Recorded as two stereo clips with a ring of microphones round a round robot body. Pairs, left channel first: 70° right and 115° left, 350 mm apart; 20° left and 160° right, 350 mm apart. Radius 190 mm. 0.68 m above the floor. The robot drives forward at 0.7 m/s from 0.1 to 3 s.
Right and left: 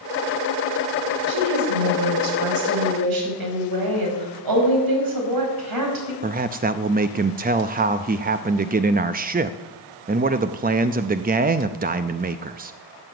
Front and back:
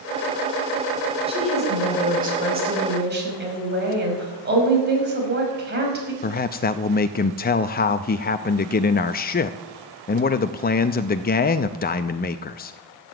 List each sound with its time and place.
1.3 s a woman speaking: 130° left, 3.5 m; by 6.1 s 140° left, 4.5 m
6.2 s a man speaking: 65° left, 0.5 m